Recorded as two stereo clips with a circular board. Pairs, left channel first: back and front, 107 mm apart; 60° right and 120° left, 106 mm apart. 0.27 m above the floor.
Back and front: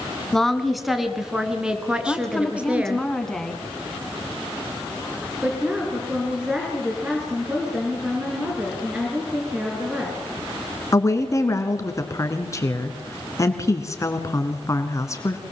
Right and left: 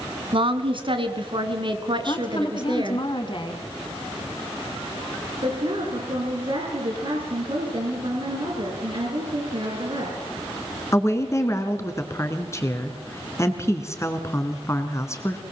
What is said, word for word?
Long he studied before he made quite Let's sure that it was there. Tomorrow day. But now perform exactly the task imposed on me by my mother, and I will take care of the rest. Away they rattled with a parting cheer, and peace fell upon the farmhouse for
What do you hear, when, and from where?
0.3 s a woman speaking: 95° left, 1.9 m; by 3.1 s 75° left, 3.5 m
2.1 s a woman speaking: 95° right, 2.5 m
5.4 s a woman speaking: 80° left, 5 m
10.9 s a woman speaking: 120° right, 2.5 m